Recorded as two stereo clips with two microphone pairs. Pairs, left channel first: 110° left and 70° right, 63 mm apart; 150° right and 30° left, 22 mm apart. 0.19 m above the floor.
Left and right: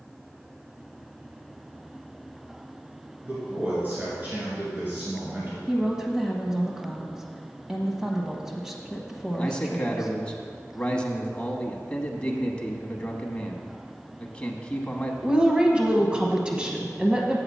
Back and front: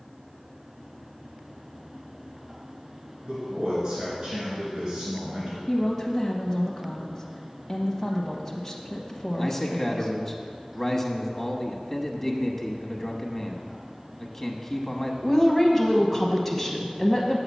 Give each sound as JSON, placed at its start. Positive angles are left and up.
{"t": 3.2, "sound": "a man speaking", "azimuth_deg": -15, "distance_m": 2.5}
{"t": 5.7, "sound": "a woman speaking", "azimuth_deg": -120, "distance_m": 1.0}
{"t": 9.4, "sound": "a man speaking", "azimuth_deg": 165, "distance_m": 1.1}
{"t": 15.2, "sound": "a woman speaking", "azimuth_deg": -70, "distance_m": 1.0}